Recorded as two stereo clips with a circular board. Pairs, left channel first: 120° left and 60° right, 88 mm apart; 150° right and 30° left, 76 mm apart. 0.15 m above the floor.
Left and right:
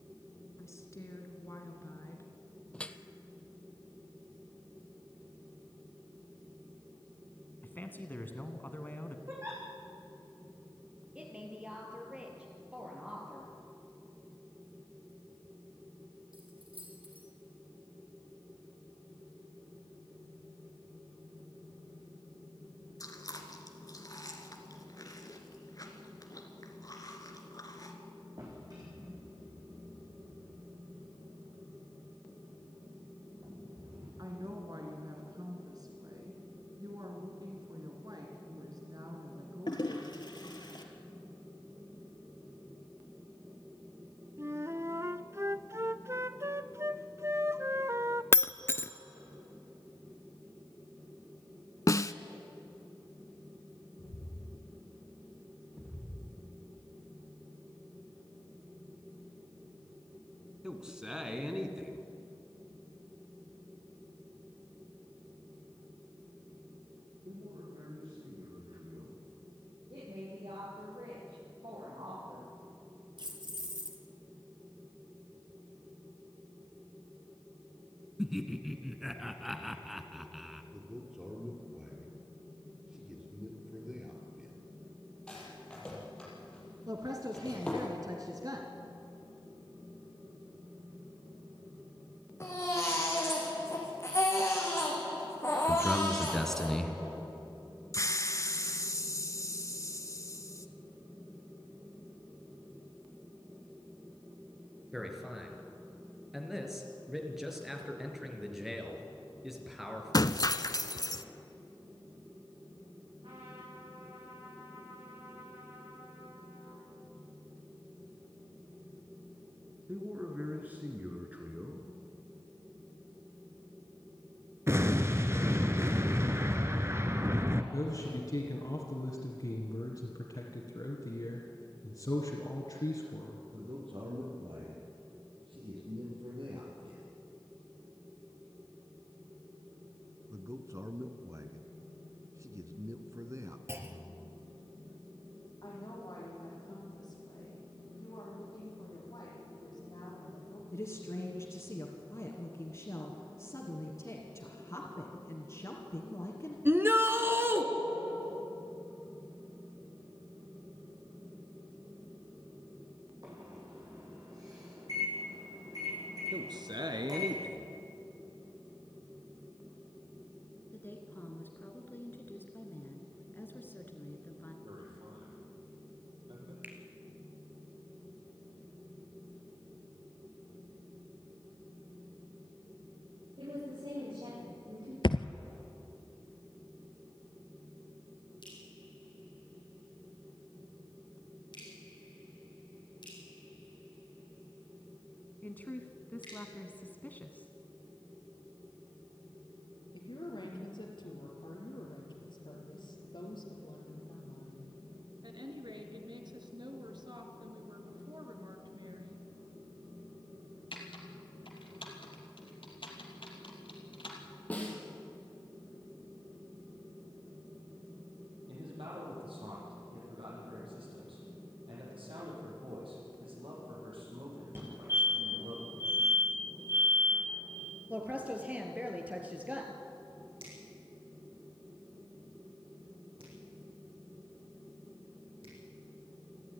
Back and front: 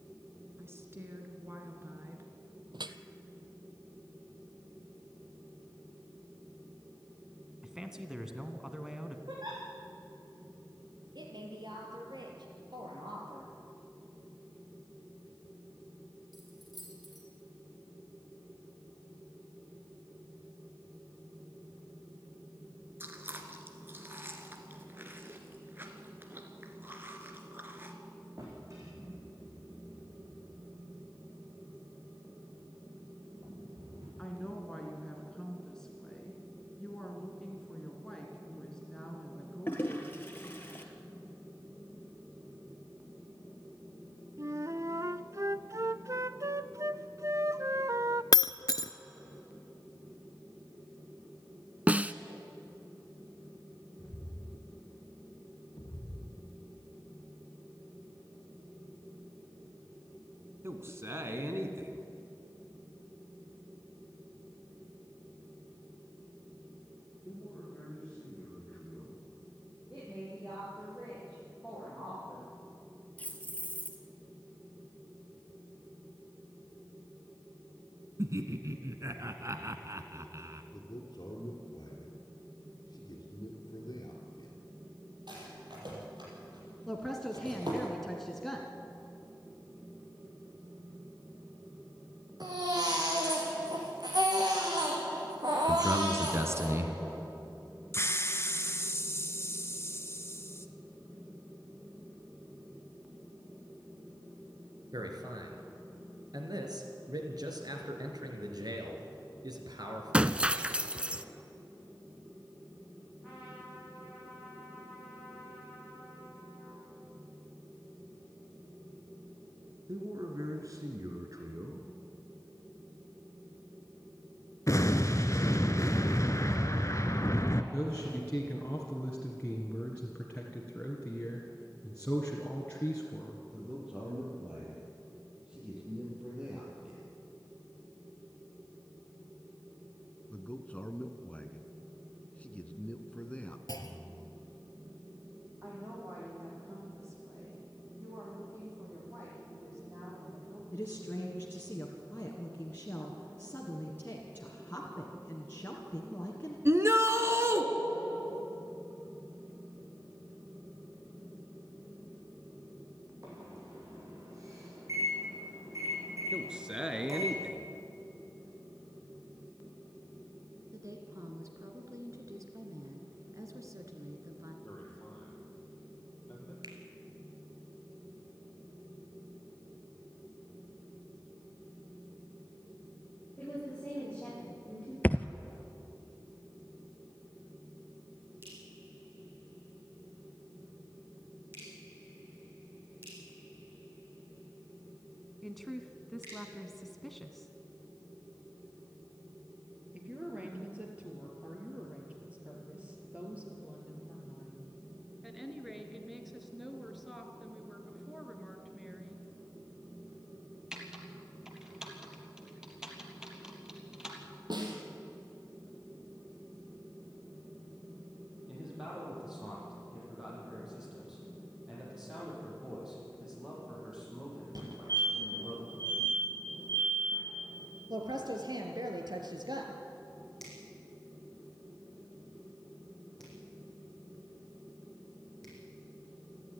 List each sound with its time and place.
0.6 s a woman speaking: 75° left, 2.5 m
2.7 s dripping: 45° left, 0.8 m
7.6 s a man speaking: 100° left, 1.7 m
9.3 s a giggle: straight ahead, 5.5 m
11.2 s a woman speaking: 20° left, 4.5 m
16.3 s keys jangling: 60° right, 5 m
23.0 s chewing: 85° left, 1.9 m
28.4 s a drawer: 20° right, 7.5 m
34.2 s a woman speaking: 70° right, 2 m
39.7 s a toilet flushing: 150° left, 2 m
44.4 s a flute: 10° right, 0.5 m
48.3 s breaking glass: 175° right, 0.7 m
51.9 s a snare drum: 95° left, 0.5 m
54.0 s footsteps: 145° left, 2 m; by 56.5 s 125° right, 2 m
60.6 s a man speaking: 15° left, 2.0 m
67.2 s a man speaking: 75° right, 6.5 m
69.9 s a woman speaking: 50° right, 6.5 m
73.2 s keys jangling: 80° right, 2.0 m
78.2 s laughter: 30° left, 1.3 m
80.7 s a man speaking: 135° right, 3 m
85.3 s a rattle: 40° left, 6 m
86.9 s a woman speaking: 65° right, 1.6 m
92.4 s a baby crying: 60° left, 5 m
95.7 s a man speaking: 40° left, 1.8 m
97.9 s a hiss: 165° left, 1.0 m
104.9 s a man speaking: 25° left, 3.5 m
110.1 s breaking glass: 100° left, 0.6 m
113.2 s a trumpet: 50° right, 9 m
119.9 s a man speaking: 5° left, 2.5 m
124.7 s an explosion: 115° right, 1.2 m
127.7 s a man speaking: 140° left, 2.5 m
133.5 s a man speaking: 50° right, 5.5 m
140.3 s a man speaking: 85° right, 1.5 m
143.7 s a clunk: 120° right, 1.8 m
145.6 s a woman speaking: 80° left, 7.5 m
150.7 s a woman speaking: 155° left, 2 m
156.7 s a shout: 5° right, 1.9 m
163.2 s a microwave: 15° right, 6.5 m
166.3 s a man speaking: 45° right, 2 m
170.7 s a woman speaking: 60° left, 2.5 m
174.6 s a man speaking: 80° right, 5 m
176.6 s a finger snap: 10° left, 2.5 m
183.4 s a woman speaking: 75° right, 9.5 m
185.0 s a thud: 145° left, 0.7 m
188.4 s dripping: 90° left, 6.5 m
195.4 s a woman speaking: 130° left, 1.1 m
199.9 s a woman speaking: 100° left, 4 m
205.2 s a woman speaking: 60° right, 2.5 m
210.7 s typing on a keyboard: 110° left, 2.5 m
214.5 s a snare drum: 50° left, 3.5 m
218.5 s a man speaking: 50° right, 7.5 m
224.6 s a fire alarm: 5° left, 6 m
227.9 s a woman speaking: 15° left, 3 m
230.4 s a finger snap: 65° right, 8 m